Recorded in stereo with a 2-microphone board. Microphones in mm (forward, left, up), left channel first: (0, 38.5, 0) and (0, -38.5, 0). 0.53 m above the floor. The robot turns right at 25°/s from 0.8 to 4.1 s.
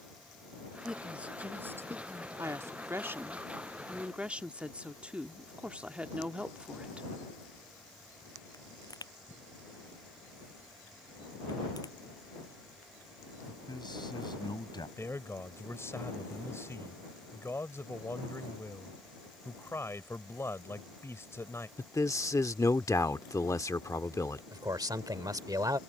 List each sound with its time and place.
0.8 s a woman speaking: 175° right; by 2.3 s 135° right
2.4 s a woman speaking: 65° right; by 7.1 s 25° right
8.5 s a pop: 55° left (ahead or behind)
13.5 s a man speaking: 75° left (ahead or behind)
15.0 s a man speaking: 35° left (ahead or behind)
21.8 s a man speaking: 45° left (ahead or behind)
24.5 s a man speaking: 55° right (ahead or behind)